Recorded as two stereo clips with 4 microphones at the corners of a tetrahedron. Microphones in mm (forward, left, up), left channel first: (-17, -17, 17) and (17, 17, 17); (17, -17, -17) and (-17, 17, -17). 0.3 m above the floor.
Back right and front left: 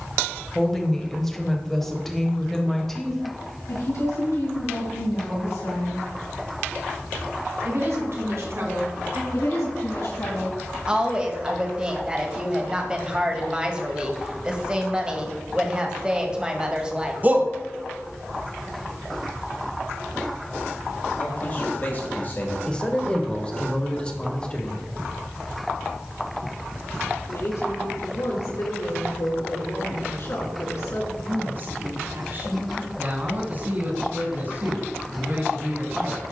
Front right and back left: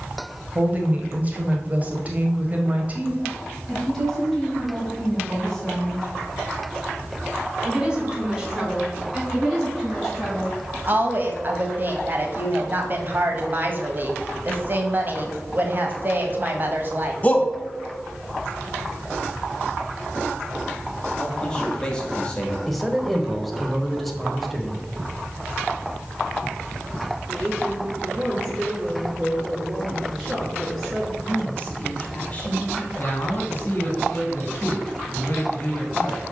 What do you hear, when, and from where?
0.6 s a woman speaking: 145° left, 1.6 m
3.7 s a woman speaking: 135° right, 4.5 m
7.6 s a woman speaking: 65° left, 3.5 m
9.3 s a woman speaking: 140° right, 3 m
10.9 s a woman speaking: 110° left, 1.7 m
17.2 s a shout: 5° left, 1.5 m
21.2 s a man speaking: 110° right, 1.9 m
22.7 s a man speaking: 130° right, 1.4 m
27.3 s a woman speaking: 145° right, 4.5 m
31.2 s a woman speaking: 10° left, 2.5 m
33.0 s a man speaking: straight ahead, 3.5 m